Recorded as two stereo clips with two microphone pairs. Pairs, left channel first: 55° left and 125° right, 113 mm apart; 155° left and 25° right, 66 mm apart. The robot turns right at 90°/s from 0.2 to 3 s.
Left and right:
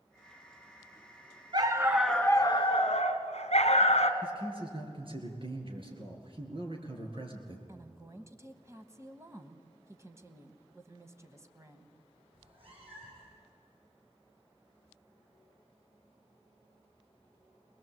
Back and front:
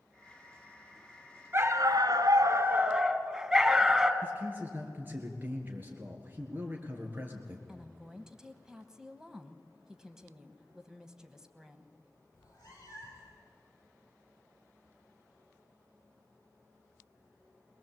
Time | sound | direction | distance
1.5 | a dog barking | 85° right | 1.5 m
4.2 | a man speaking | 85° right | 3.5 m
7.7 | a woman speaking | 90° right | 1.1 m
12.3 | a cat meowing | 160° right | 4.5 m